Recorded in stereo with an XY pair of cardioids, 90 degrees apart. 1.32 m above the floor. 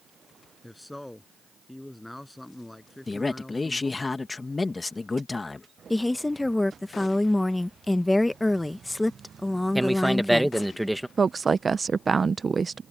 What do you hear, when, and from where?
0.6 s a man speaking: 10° left
3.1 s a man speaking: 25° left
5.9 s a woman speaking: 15° left
9.8 s a man speaking: 5° right
11.2 s a woman speaking: 35° right